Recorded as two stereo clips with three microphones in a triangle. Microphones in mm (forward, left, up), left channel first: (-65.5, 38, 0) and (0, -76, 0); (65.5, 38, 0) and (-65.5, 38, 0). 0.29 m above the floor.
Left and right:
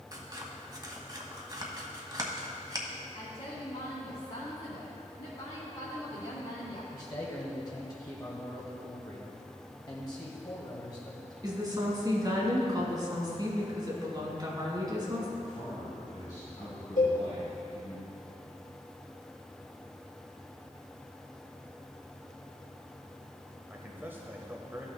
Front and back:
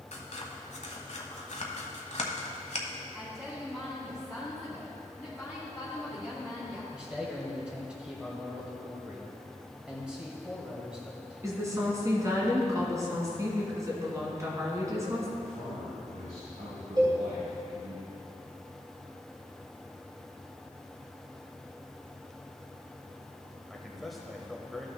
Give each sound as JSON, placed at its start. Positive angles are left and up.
{"t": 0.1, "sound": "scissors", "azimuth_deg": -10, "distance_m": 1.1}
{"t": 3.1, "sound": "a woman speaking", "azimuth_deg": 90, "distance_m": 2.5}
{"t": 6.9, "sound": "a man speaking", "azimuth_deg": 105, "distance_m": 1.3}
{"t": 11.4, "sound": "a woman speaking", "azimuth_deg": -115, "distance_m": 2.5}
{"t": 15.4, "sound": "a man speaking", "azimuth_deg": 175, "distance_m": 3.0}
{"t": 17.0, "sound": "a cowbell", "azimuth_deg": 120, "distance_m": 3.0}
{"t": 23.7, "sound": "a man speaking", "azimuth_deg": -90, "distance_m": 0.9}